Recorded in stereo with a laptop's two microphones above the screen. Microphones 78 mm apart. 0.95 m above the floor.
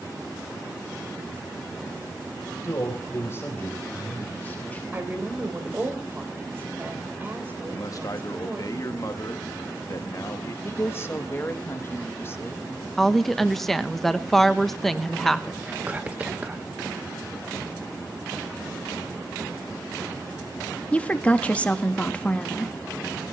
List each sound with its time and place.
2.6 s a man speaking: 40° left (ahead or behind), 3.5 m; by 4.8 s 15° left (ahead or behind), 5 m
4.9 s a woman speaking: 30° right (ahead or behind), 4 m
7.7 s a man speaking: 50° left (ahead or behind), 1.2 m
10.6 s a woman speaking: 30° left (ahead or behind), 1.3 m
13.0 s a woman speaking: 5° left (ahead or behind), 0.8 m
15.6 s whispering: 20° right (ahead or behind), 0.6 m
20.9 s a woman speaking: 15° left (ahead or behind), 1.3 m